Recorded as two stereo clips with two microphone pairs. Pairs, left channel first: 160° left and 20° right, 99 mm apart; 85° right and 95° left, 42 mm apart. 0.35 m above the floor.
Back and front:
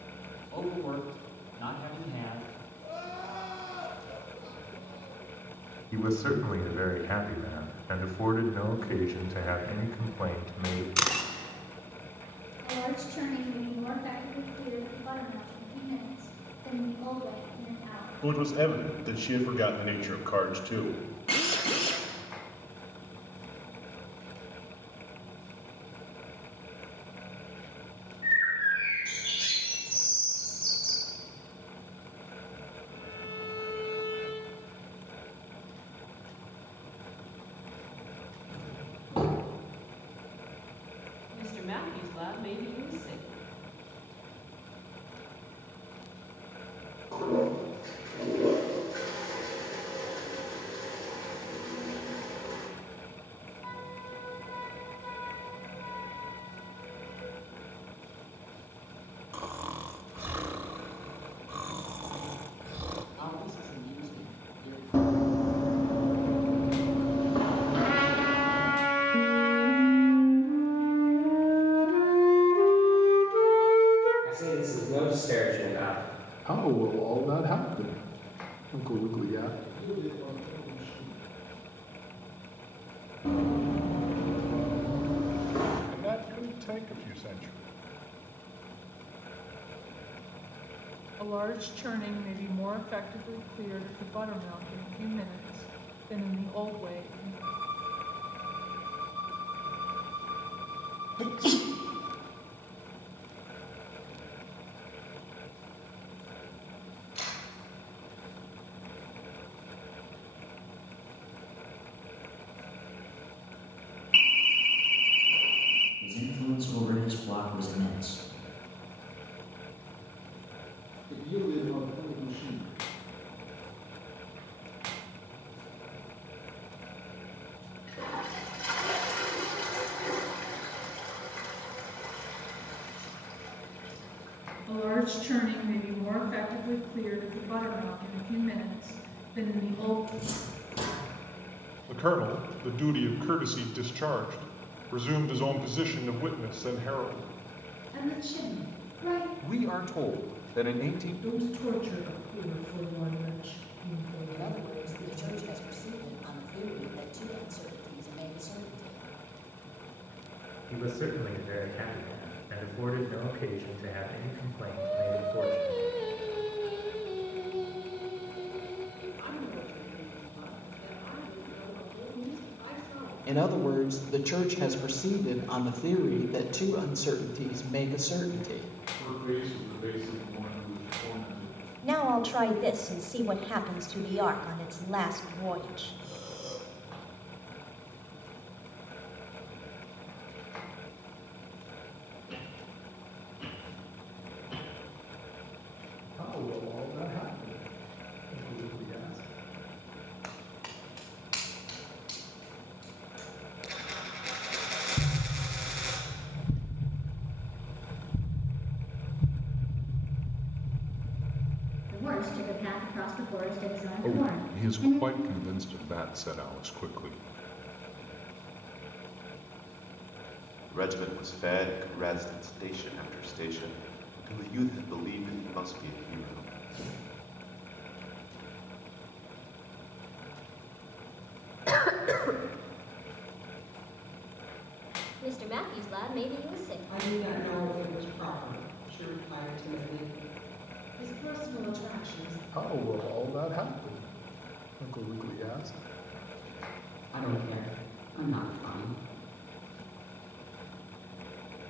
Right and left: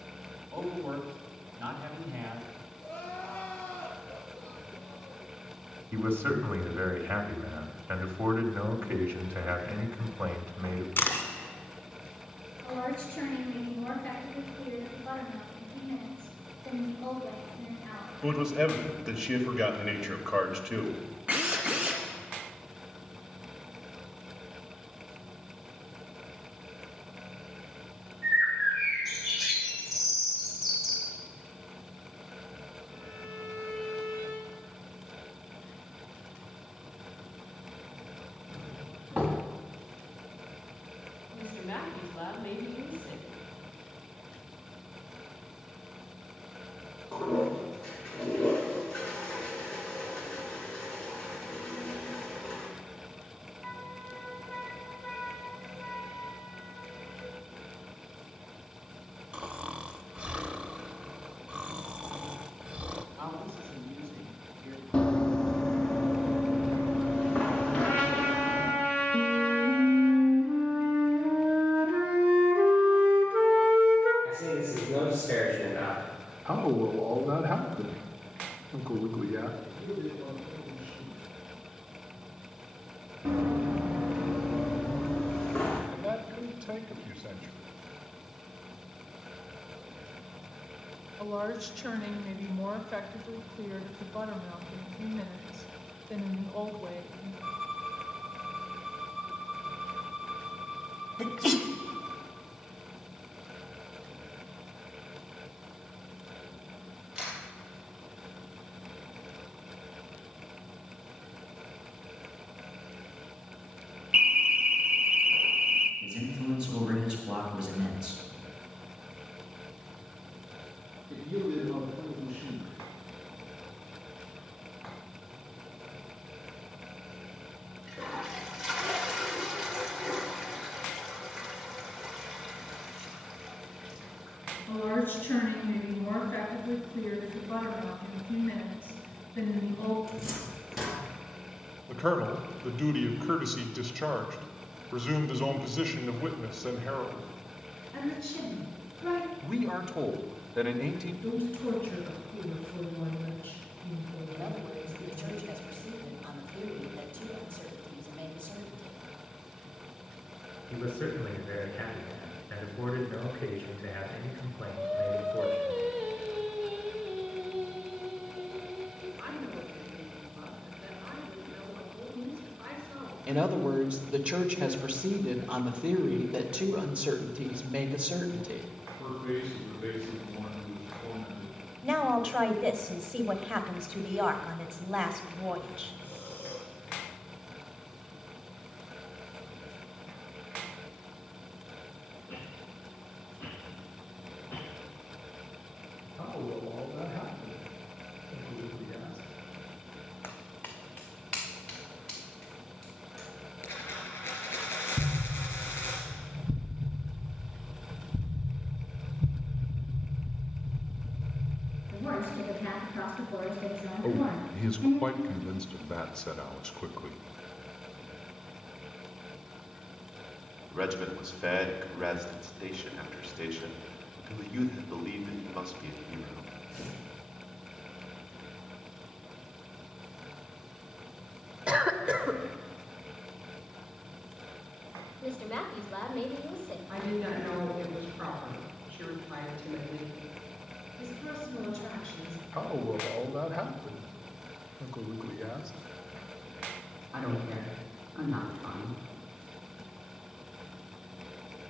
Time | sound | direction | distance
0.5 | a man speaking | 125° left | 2 m
2.8 | crying | 140° right | 2.0 m
5.9 | a man speaking | 110° left | 1.5 m
11.0 | a camera shutter | 120° right | 1.5 m
12.6 | a woman speaking | 145° right | 5 m
18.2 | a man speaking | 175° left | 1.2 m
21.3 | a drill | 150° left | 2.0 m
28.2 | a bird | 175° right | 4.5 m
32.9 | a violin | 170° right | 4 m
38.5 | a doorbell | 160° left | 3.5 m
41.3 | a woman speaking | 120° right | 2 m
47.1 | a toilet flushing | 150° right | 4 m
53.6 | a flute | 170° right | 2 m
59.3 | snoring | 40° left | 0.5 m
63.1 | a woman speaking | 140° left | 2.5 m
64.9 | running footsteps | 140° right | 0.6 m
67.7 | a trumpet | 130° right | 4.5 m
69.1 | a flute | 160° left | 1.8 m
74.2 | a man speaking | 155° right | 5 m
76.5 | a man speaking | 140° left | 1.7 m
79.6 | a man speaking | 150° left | 4.5 m
83.2 | running footsteps | 130° left | 1.5 m
85.9 | a man speaking | 55° left | 1.0 m
91.2 | a woman speaking | 30° left | 0.9 m
97.4 | a violin | 35° left | 1.6 m
101.2 | a sneeze | 175° right | 1.5 m
107.2 | a camera shutter | 175° left | 3 m
114.1 | an alarm | 95° left | 0.9 m
116.0 | a man speaking | 170° left | 3 m
121.1 | a man speaking | 170° left | 3 m
127.9 | a toilet flushing | 160° left | 1.2 m
134.7 | a woman speaking | 125° right | 4.5 m
140.1 | a cupboard door | 175° right | 3.5 m
141.9 | a man speaking | 35° left | 1.2 m
147.9 | a woman speaking | 165° right | 4.5 m
149.4 | a man speaking | 165° left | 1.0 m
151.2 | a woman speaking | 130° right | 4 m
154.3 | a woman speaking | 110° left | 2 m
160.7 | a man speaking | 140° right | 3.5 m
164.8 | singing | 80° left | 1.6 m
169.2 | a woman speaking | 150° left | 3.5 m
173.3 | a woman speaking | 125° left | 1.2 m
179.0 | a man speaking | 155° right | 4.5 m
181.8 | a woman speaking | 65° left | 1.5 m
186.0 | breathing | 115° right | 3 m
192.3 | a whoosh | 110° right | 4 m
196.2 | a man speaking | 135° right | 4.5 m
200.2 | footsteps | 110° right | 1.5 m
203.6 | a dropped coin | 110° right | 3 m
205.0 | an explosion | straight behind | 0.8 m
211.9 | a woman speaking | 115° right | 4.5 m
214.0 | a man speaking | 95° right | 0.9 m
220.7 | a man speaking | 165° left | 1.3 m
226.7 | tearing paper | 165° right | 3.5 m
231.7 | a cough | 105° left | 0.9 m
235.2 | a woman speaking | 115° right | 1.3 m
236.9 | a woman speaking | 155° left | 4.5 m
241.0 | a woman speaking | 155° right | 4.5 m
242.5 | a man speaking | 175° left | 1.1 m
247.1 | a man speaking | 150° left | 3.5 m